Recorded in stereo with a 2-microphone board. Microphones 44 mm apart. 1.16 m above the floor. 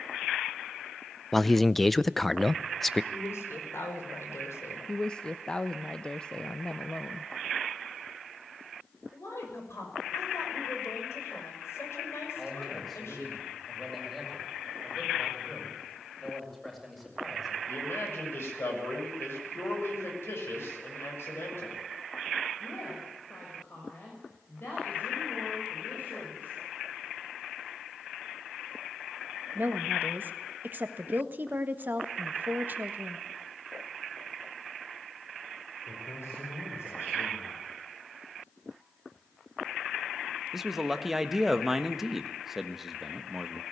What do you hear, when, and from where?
1.3 s a man speaking: 5° left (ahead or behind), 0.5 m
3.1 s a woman speaking: 80° left, 4 m
4.9 s a woman speaking: 25° left (ahead or behind), 0.7 m
9.1 s a woman speaking: 85° left, 6 m
12.4 s a man speaking: 10° left (ahead or behind), 6.5 m
17.7 s a man speaking: 65° left (ahead or behind), 6.5 m
22.6 s a woman speaking: 50° left (ahead or behind), 6 m
29.6 s a woman speaking: 45° right (ahead or behind), 1.5 m
35.9 s a man speaking: 80° left, 5 m
40.5 s a man speaking: 5° right (ahead or behind), 1.3 m